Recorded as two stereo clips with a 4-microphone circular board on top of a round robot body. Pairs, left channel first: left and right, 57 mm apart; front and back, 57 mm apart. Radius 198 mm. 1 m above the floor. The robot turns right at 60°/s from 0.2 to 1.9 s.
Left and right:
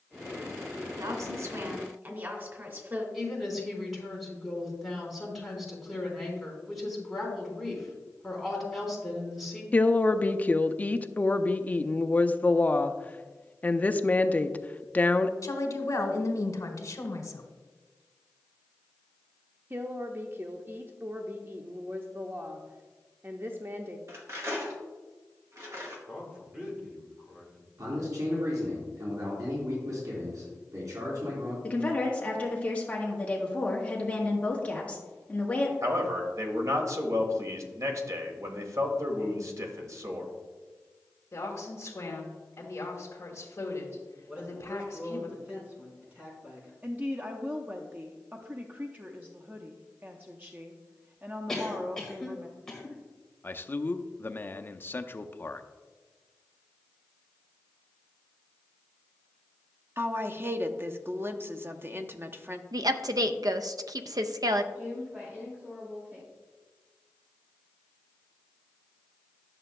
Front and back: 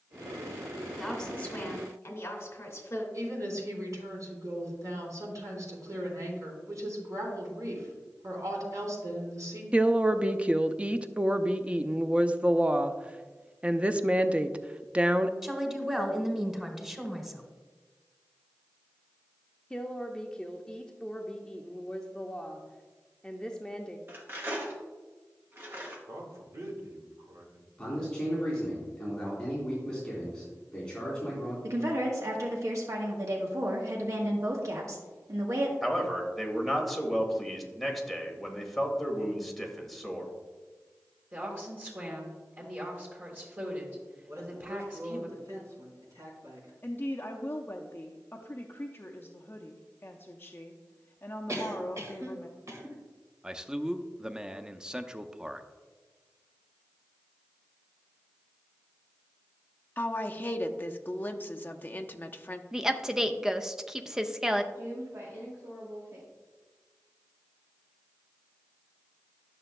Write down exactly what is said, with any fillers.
The oxen swam, and the ox carts floated. Even as he returned to go down, sometimes to clear an anchor, which is grappled reef, or aught else that in the sea. Kill or be killed, eat or be eaten was the law, and this mandate down. Shall I do well in the meantime to show myself? Kill or be killed, eat or be eaten was the law, and this mandate. God forbid, David cried. On this chain of reasoning, and without any weak misgivings, they charged my grunt. The Confederates, after the fierce fighting of the day before, had abandoned both gaps, and the way. However, they were not so well pleased the next day when they felt their wounds stiff and sore. The oxen swam, and the ox carts floated, what and the, the packs came of defense when attacked by a. Indeed, I will wed thee. A pretty creature is the hoodie, answered she, and on the morrow they were met. I slew the man in Central Park. How I hated these glimpses of the intimate friend. The up-to-date ghost keeps his skeleton doomed by inexorable fate.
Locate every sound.
1.0 s a woman speaking: 95° right, 2 m; by 3.0 s 40° right, 2 m
3.1 s a woman speaking: 175° right, 3.5 m
9.7 s a woman speaking: 130° left, 0.7 m
15.4 s a woman speaking: 100° left, 1.5 m
19.7 s a woman speaking: 70° right, 0.9 m
24.1 s cutlery clinking: 130° right, 1.1 m
26.1 s a man speaking: 160° right, 1.9 m
27.8 s a man speaking: 75° right, 3 m
31.6 s a woman speaking: 160° left, 1.3 m
35.8 s a man speaking: 85° right, 1.6 m
41.3 s a woman speaking: 130° left, 1.7 m
44.3 s a man speaking: 155° right, 3.5 m
46.8 s a woman speaking: 35° right, 0.8 m
51.5 s a cough: 170° left, 1.8 m
53.4 s a man speaking: 110° left, 0.7 m
60.0 s a woman speaking: 50° right, 0.8 m
62.7 s a woman speaking: 100° right, 0.5 m
64.8 s a woman speaking: 155° right, 2.5 m